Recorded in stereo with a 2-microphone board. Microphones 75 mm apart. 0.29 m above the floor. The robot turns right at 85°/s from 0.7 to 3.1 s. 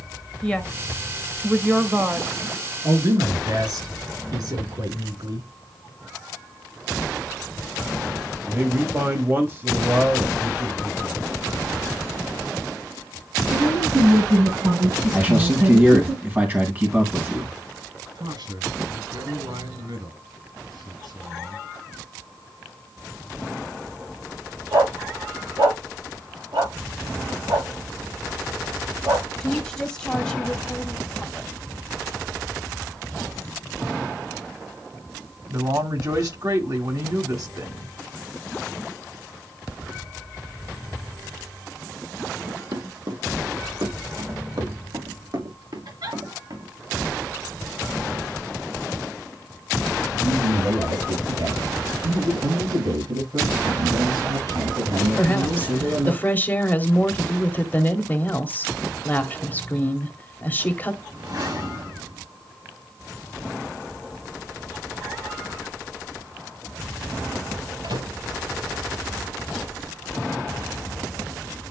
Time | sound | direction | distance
0.4 | a woman speaking | 15° left (ahead or behind) | 0.9 m
2.8 | a man speaking | 50° right (ahead or behind) | 4 m
8.5 | a man speaking | 30° right (ahead or behind) | 1.2 m
13.5 | a woman speaking | 60° right (ahead or behind) | 2.5 m
15.1 | a man speaking | 25° right (ahead or behind) | 2.5 m
18.1 | a man speaking | 70° right (ahead or behind) | 3.5 m
24.7 | a dog barking | 70° right (ahead or behind) | 2.5 m
29.4 | a woman speaking | 5° left (ahead or behind) | 2 m
35.5 | a man speaking | 55° right (ahead or behind) | 1.8 m
42.5 | running footsteps | 65° right (ahead or behind) | 2.0 m
45.9 | a giggle | 75° right (ahead or behind) | 4.5 m
50.1 | a man speaking | 80° right | 6 m
55.1 | a woman speaking | 25° left (ahead or behind) | 1.2 m
61.1 | a whoosh | 60° right (ahead or behind) | 3 m
67.8 | a microwave | 80° right | 4.5 m